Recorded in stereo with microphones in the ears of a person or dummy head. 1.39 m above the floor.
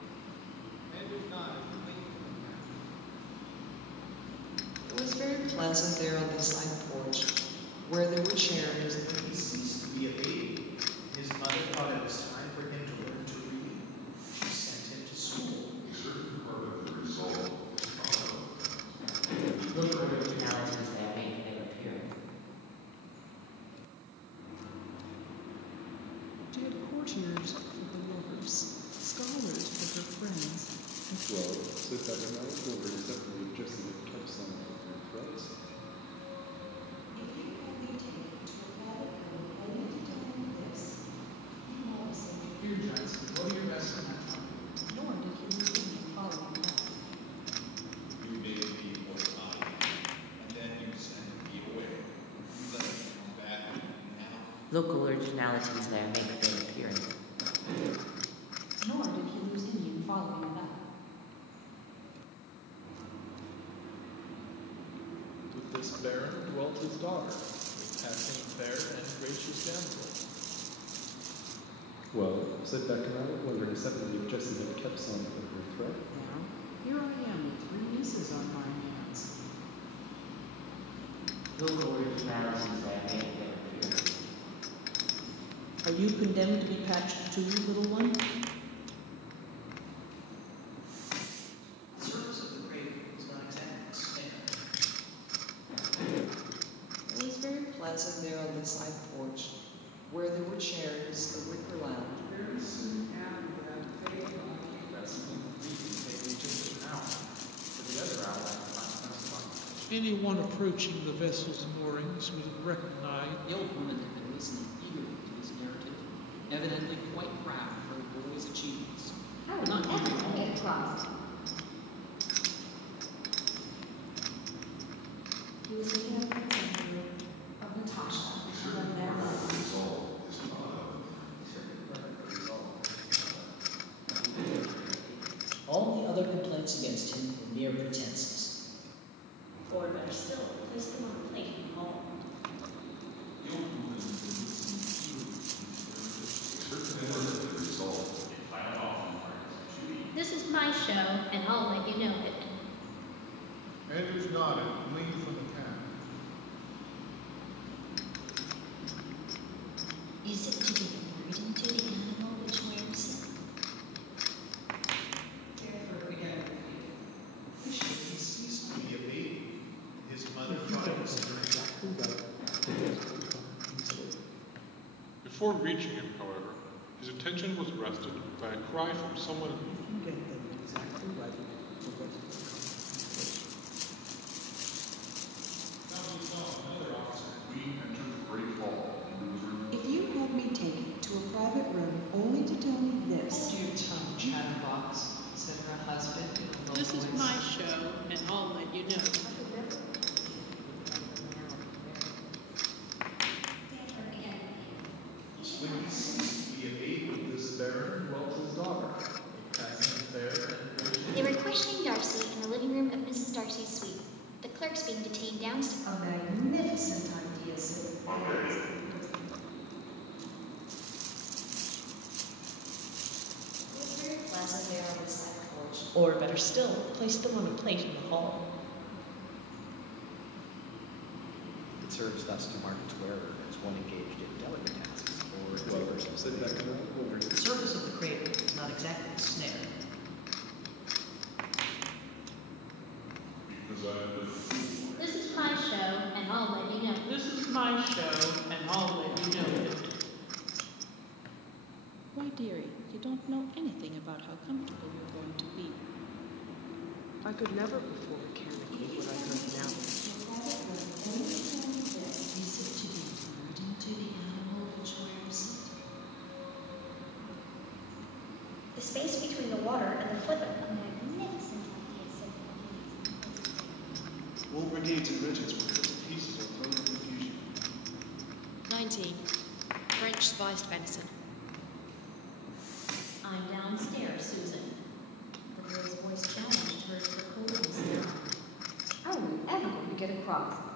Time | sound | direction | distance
0.9 | a man speaking | 15° left (ahead or behind) | 1.7 m
4.8 | a woman speaking | 5° left (ahead or behind) | 1.3 m
9.1 | a man speaking | 20° left (ahead or behind) | 1.8 m
15.8 | a man speaking | 35° left (ahead or behind) | 3.5 m
19.7 | a woman speaking | 45° left (ahead or behind) | 2.5 m
26.5 | a woman speaking | 60° left (ahead or behind) | 0.5 m
31.3 | a man speaking | 10° left (ahead or behind) | 0.9 m
37.2 | a woman speaking | 65° left (ahead or behind) | 3.5 m
42.6 | a woman speaking | 25° left (ahead or behind) | 2 m
44.9 | a woman speaking | 35° right (ahead or behind) | 0.9 m
48.2 | a man speaking | 35° left (ahead or behind) | 2.5 m
54.7 | a woman speaking | 55° left (ahead or behind) | 0.8 m
58.8 | a woman speaking | 30° left (ahead or behind) | 1.6 m
65.5 | a man speaking | 30° left (ahead or behind) | 0.8 m
72.1 | a man speaking | 25° left (ahead or behind) | 0.7 m
76.1 | a woman speaking | 80° left | 0.7 m
81.6 | a woman speaking | 10° left (ahead or behind) | 1.8 m
85.8 | a woman speaking | 60° right (ahead or behind) | 0.5 m
92.0 | a man speaking | 75° left (ahead or behind) | 3 m
97.1 | a woman speaking | 5° left (ahead or behind) | 0.8 m
102.3 | a woman speaking | 45° right (ahead or behind) | 2.5 m
104.9 | a man speaking | 15° right (ahead or behind) | 1.8 m
109.9 | a man speaking | 40° left (ahead or behind) | 0.6 m
113.5 | a man speaking | 25° left (ahead or behind) | 1.2 m
119.5 | a woman speaking | 20° left (ahead or behind) | 1.7 m
125.7 | a woman speaking | 25° left (ahead or behind) | 2.5 m
128.4 | a man speaking | 50° left (ahead or behind) | 3.5 m
131.4 | a man speaking | 75° left (ahead or behind) | 2.5 m
135.7 | a man speaking | 25° left (ahead or behind) | 1.5 m
139.7 | a woman speaking | 85° left | 3 m
143.4 | a man speaking | 25° right (ahead or behind) | 2.5 m
146.5 | a man speaking | 10° right (ahead or behind) | 1.9 m
148.3 | a man speaking | 45° left (ahead or behind) | 3 m
150.1 | a woman speaking | 40° left (ahead or behind) | 0.9 m
153.9 | a man speaking | 60° right (ahead or behind) | 1.1 m
160.2 | a woman speaking | 30° right (ahead or behind) | 1.0 m
165.6 | a woman speaking | 60° left (ahead or behind) | 4 m
167.9 | a man speaking | 75° left (ahead or behind) | 2 m
170.5 | a man speaking | 30° left (ahead or behind) | 0.8 m
175.2 | a man speaking | 5° left (ahead or behind) | 1.0 m
179.7 | a man speaking | 15° right (ahead or behind) | 1.0 m
185.9 | a man speaking | 50° left (ahead or behind) | 2.5 m
187.5 | a man speaking | 10° right (ahead or behind) | 2.5 m
189.7 | a woman speaking | 70° right (ahead or behind) | 0.6 m
193.3 | a woman speaking | 35° left (ahead or behind) | 1.5 m
196.7 | a woman speaking | 45° right (ahead or behind) | 0.6 m
199.2 | a woman speaking | 5° left (ahead or behind) | 1.8 m
203.7 | a woman speaking | 55° left (ahead or behind) | 3.5 m
205.6 | a man speaking | 30° left (ahead or behind) | 4 m
207.1 | a man speaking | 5° right (ahead or behind) | 1.2 m
211.1 | a woman speaking | 5° left (ahead or behind) | 1.4 m
215.8 | a woman speaking | 55° right (ahead or behind) | 1.4 m
218.1 | a man speaking | 20° left (ahead or behind) | 3 m
223.7 | a woman speaking | 70° left (ahead or behind) | 3 m
225.9 | a woman speaking | 50° right (ahead or behind) | 0.8 m
231.8 | a man speaking | 35° left (ahead or behind) | 0.7 m
235.7 | a man speaking | 65° left (ahead or behind) | 1.1 m
237.3 | a man speaking | 10° right (ahead or behind) | 1.4 m
243.3 | a man speaking | 10° left (ahead or behind) | 2 m
245.0 | a woman speaking | 15° left (ahead or behind) | 1.4 m
247.1 | a woman speaking | 10° right (ahead or behind) | 1.3 m
252.2 | a woman speaking | 35° right (ahead or behind) | 0.5 m
257.2 | a woman speaking | 65° left (ahead or behind) | 0.5 m
258.7 | a woman speaking | 55° left (ahead or behind) | 3 m
262.3 | a woman speaking | 75° left (ahead or behind) | 1.0 m
268.8 | a woman speaking | 10° left (ahead or behind) | 2.0 m
270.6 | a woman speaking | 35° right (ahead or behind) | 1.0 m
274.5 | a man speaking | 45° left (ahead or behind) | 1.7 m
278.7 | a woman speaking | 45° left (ahead or behind) | 0.5 m
283.2 | a woman speaking | 50° left (ahead or behind) | 1.5 m
289.0 | a woman speaking | 20° left (ahead or behind) | 1.0 m